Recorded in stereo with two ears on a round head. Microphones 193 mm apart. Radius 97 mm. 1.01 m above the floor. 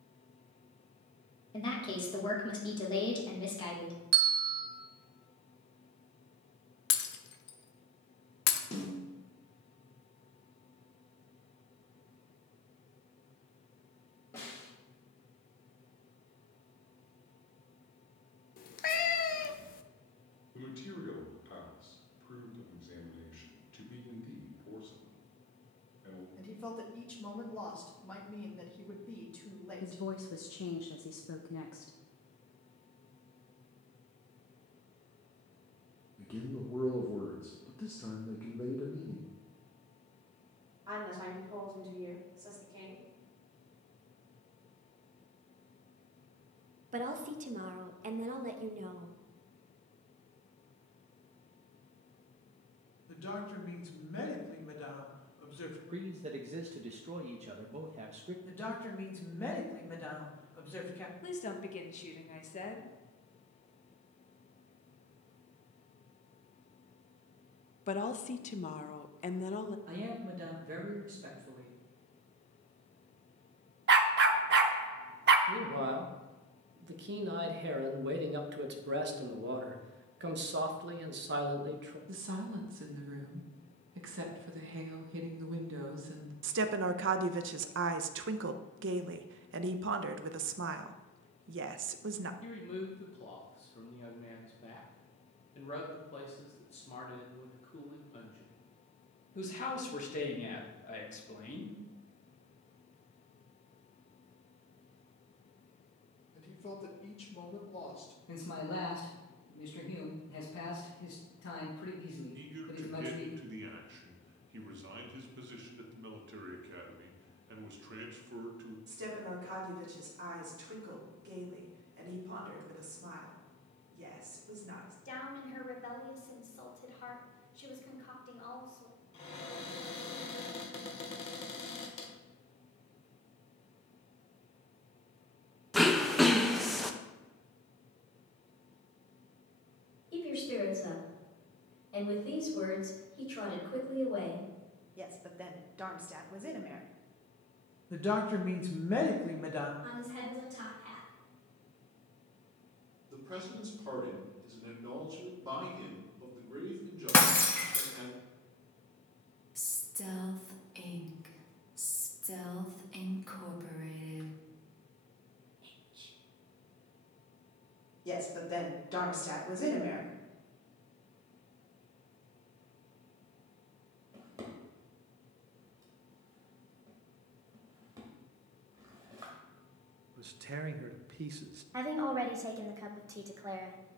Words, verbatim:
In that case, the work must be delayed and misguided. The material of the pass proved an examination to be indeed forcible. And he felt that each moment lost might mean that he would be too late. His voice was changed as he spoke next. Again, the whirl of words, but this time they conveyed a meaning. I'm the time he calls into you, says the king. But I'll see tomorrow, and then I'll let you know. The doctor means medically, madame, observed. Breeds that exist to destroy each other both have script. The doctor means medically, madame, observed Captain. Please don't begin shooting, I said. But I'll see tomorrow, and then I'll let... I am, madame, very respectfully. Meanwhile, the keen-eyed heron wading up to its breast in the water comes softly and silently... The silence in the room, except for the hail hitting the windows and... Stepan Arkadyevich's eyes twinkled gaily, and he pondered with a smile. Yes, it was not... He removed the cloths from the young man's back and rubbed the places that smarted with a cooling unguent. Whose house we're staying at, I explained. And he felt that each moment lost. Since my last, Mister Hume has passed his time pretty easily. Eager to get into the action, he resigned his position at the military academy and was transferred to... Stepan Arkadyevich's eyes twinkled gaily, and he pondered with a smile. Yes, it was nice. Down in her rebellious, insulted heart, she was concocting all sorts. Keep your spirits up. And with these words, he trotted quickly away. Yes, but then Darmstadt was in America. The doctor means medically, madame. On his head was a top hat. The president's pardon is an acknowledgement by him of the grave injustice that had... Stealth Incorporated. Stealth Incorporated. H. Yes, but then Darmstadt was in America. Was tearing her to pieces. Having already taken the cup of tea to Clara,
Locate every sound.
1.5 s a woman speaking: 20° left (ahead or behind), 1.4 m
4.1 s a bell: 45° right (ahead or behind), 1.8 m
6.9 s breaking glass: 55° left (ahead or behind), 0.7 m
8.7 s a snare drum: 25° left (ahead or behind), 2 m
14.3 s a snare drum: 15° left (ahead or behind), 2 m
18.6 s a cat meowing: 40° left (ahead or behind), 0.5 m
20.5 s a man speaking: 45° left (ahead or behind), 1.9 m
26.4 s a woman speaking: 5° left (ahead or behind), 1.4 m
29.8 s a woman speaking: 65° left (ahead or behind), 0.6 m
36.2 s a man speaking: 10° left (ahead or behind), 0.9 m
40.9 s a woman speaking: 20° right (ahead or behind), 3 m
46.9 s a woman speaking: 35° right (ahead or behind), 0.8 m
53.1 s a woman speaking: 70° left (ahead or behind), 1.6 m
55.9 s a man speaking: 30° right (ahead or behind), 0.6 m
58.5 s a woman speaking: 10° left (ahead or behind), 1.6 m
61.2 s a woman speaking: 35° left (ahead or behind), 1.0 m
67.9 s a woman speaking: 35° left (ahead or behind), 0.5 m
69.9 s a man speaking: 40° right (ahead or behind), 1.2 m
73.9 s a dog barking: 50° right (ahead or behind), 0.8 m
75.5 s a man speaking: 55° right (ahead or behind), 1.0 m
82.1 s a woman speaking: 65° right (ahead or behind), 1.1 m
86.4 s a woman speaking: 60° right (ahead or behind), 0.5 m
92.4 s a man speaking: 30° left (ahead or behind), 1.0 m
99.3 s a man speaking: 35° left (ahead or behind), 1.5 m
106.3 s a woman speaking: 30° left (ahead or behind), 1.2 m
108.3 s a man speaking: 65° left (ahead or behind), 1.4 m
112.3 s a man speaking: 55° right (ahead or behind), 1.1 m
118.9 s a woman speaking: 55° right (ahead or behind), 2.5 m
125.0 s a woman speaking: 35° left (ahead or behind), 2.5 m
129.1 s a cupboard door: 30° left (ahead or behind), 1.2 m
135.7 s throat clearing: centre (ahead or behind), 0.5 m
140.1 s a woman speaking: 20° left (ahead or behind), 4 m
145.0 s a woman speaking: 5° right (ahead or behind), 1.0 m
147.9 s a woman speaking: 10° left (ahead or behind), 0.8 m
149.8 s a woman speaking: 35° right (ahead or behind), 3.5 m
153.1 s a man speaking: 20° right (ahead or behind), 3 m
157.1 s breaking glass: 10° left (ahead or behind), 2 m
159.6 s a woman speaking: centre (ahead or behind), 1.6 m
165.6 s whispering: 25° right (ahead or behind), 1.2 m
168.1 s a woman speaking: 20° left (ahead or behind), 3 m
174.1 s a drawer: 15° right (ahead or behind), 1.5 m
180.2 s a man speaking: 50° right (ahead or behind), 0.5 m
181.7 s a woman speaking: 15° right (ahead or behind), 0.9 m